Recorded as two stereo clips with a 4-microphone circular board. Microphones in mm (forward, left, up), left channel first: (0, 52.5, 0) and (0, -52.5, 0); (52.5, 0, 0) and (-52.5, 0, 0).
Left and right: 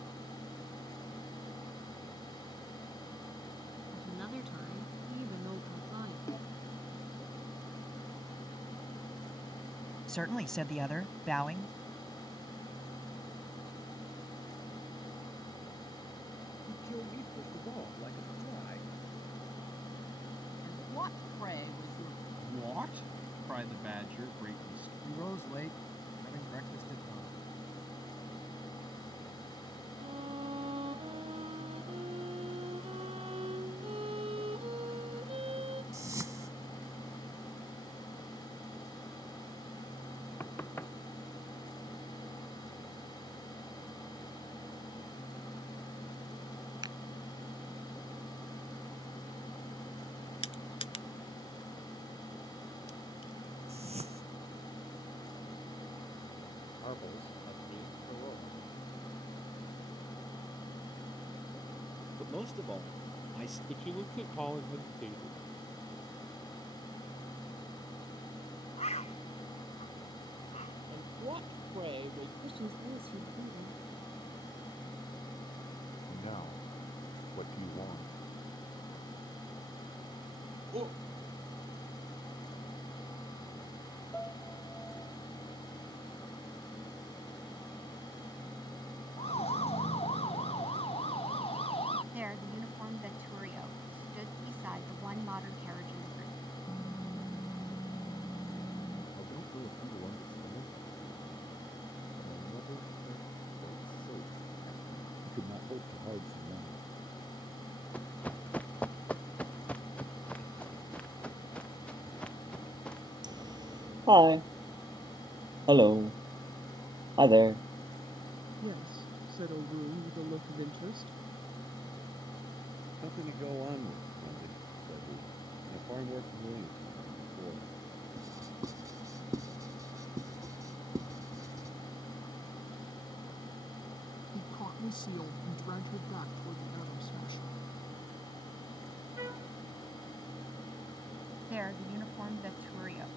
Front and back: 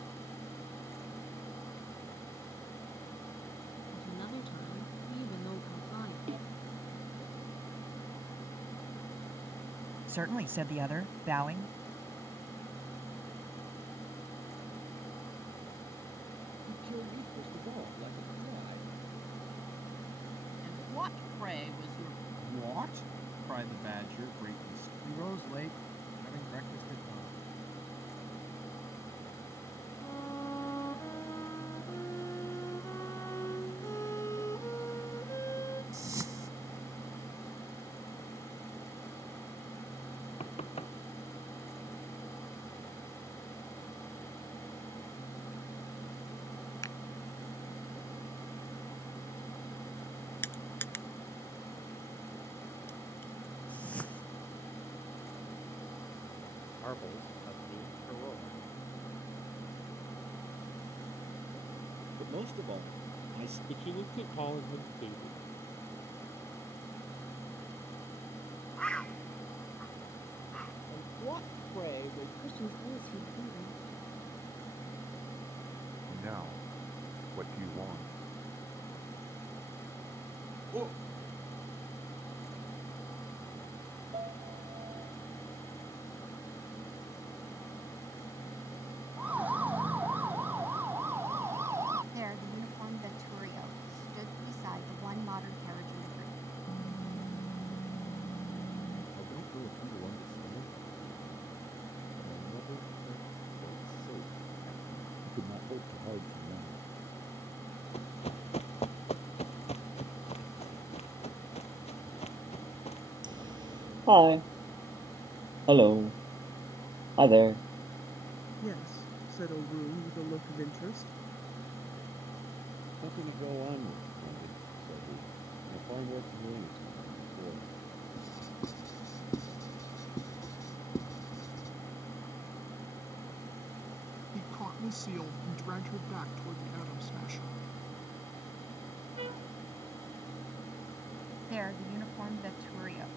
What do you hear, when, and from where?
3.9 s a woman speaking: 5° left; by 6.2 s 50° right
6.3 s a snare drum: 150° left
10.1 s a man speaking: 170° left
16.7 s a man speaking: 155° left
20.6 s a woman speaking: 85° left
22.4 s a man speaking: 150° right
25.0 s a man speaking: 50° left
30.0 s a violin: 65° right
35.9 s a whoosh: 135° right
40.4 s knocking: 25° left
46.8 s a finger snap: 50° right
50.4 s crushing: 65° left
53.7 s a whoosh: 75° right
56.8 s a man speaking: 70° left
62.2 s a man speaking: straight behind
63.7 s a man speaking: 5° left
68.8 s a bird: 80° left
70.9 s a woman speaking: 55° right
72.4 s a woman speaking: 75° right
76.1 s a man speaking: 115° left
80.7 s a shout: 110° right
84.1 s a piano: 165° left
89.2 s a siren: 105° left; by 92.0 s 115° left
92.1 s a woman speaking: 150° right
96.7 s typing on a keyboard: 20° left
99.1 s a man speaking: 50° left
105.2 s a man speaking: 145° right
107.9 s running footsteps: 15° left; by 113.0 s 10° left
113.2 s laughter: 135° right
118.6 s a woman speaking: 60° right
123.0 s a man speaking: 145° right
128.2 s writing: 45° right
134.3 s a woman speaking: 90° left
139.2 s a trumpet: 150° right
141.5 s a woman speaking: 125° right